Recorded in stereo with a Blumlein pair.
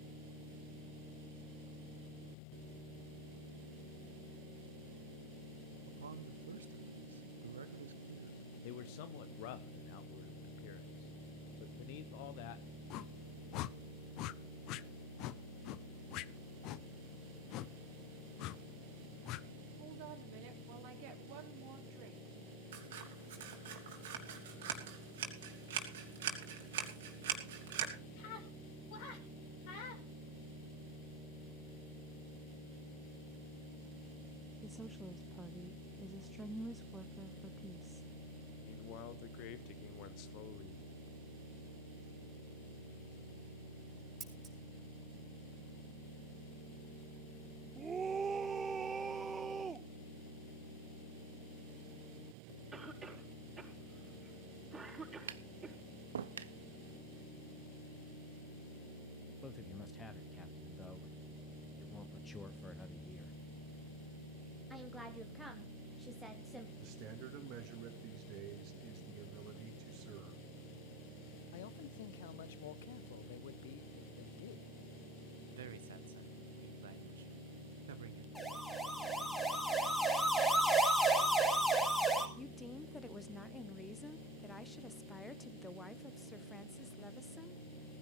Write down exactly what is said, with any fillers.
On the first keys, the wreck was clear. They were somewhat rough in outward appearance, but beneath all that, hold on a minute while I get one more drink. Ah, what? Ah. The Socialist Party is a strenuous worker for peace. Meanwhile, the grave digging went slowly. Both of you must have it, Captain, though it won't mature for another year. I am glad you have come, she said simply. The standard of measurement these days is the ability to serve. I often think how much more careful they would be than you. Very sensitive language. Covering it. You deemed that it was not in reason that I should aspire to be the wife of Sir Francis Levison?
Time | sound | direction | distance
5.9 | a man speaking | 70° right | 1.5 m
8.6 | a man speaking | 50° left | 0.7 m
12.9 | a whoosh | 40° left | 0.7 m
19.8 | a woman speaking | 45° right | 3 m
22.7 | scissors | 55° right | 3.5 m
28.2 | a scream | 45° left | 5 m
34.6 | a woman speaking | 5° right | 0.6 m
38.6 | a man speaking | 40° left | 1.6 m
44.2 | scissors | 25° right | 3 m
47.8 | a scream | 15° right | 0.6 m
52.7 | a cough | 15° right | 5.5 m
55.3 | tapping | 65° right | 0.8 m
59.4 | a man speaking | 15° left | 0.7 m
64.7 | a woman speaking | straight ahead | 1.7 m
66.8 | a man speaking | 35° right | 3 m
71.5 | a man speaking | 55° left | 0.6 m
75.5 | a man speaking | 60° right | 1.3 m
78.3 | a siren | 10° left | 5 m
82.4 | a woman speaking | 10° left | 1.2 m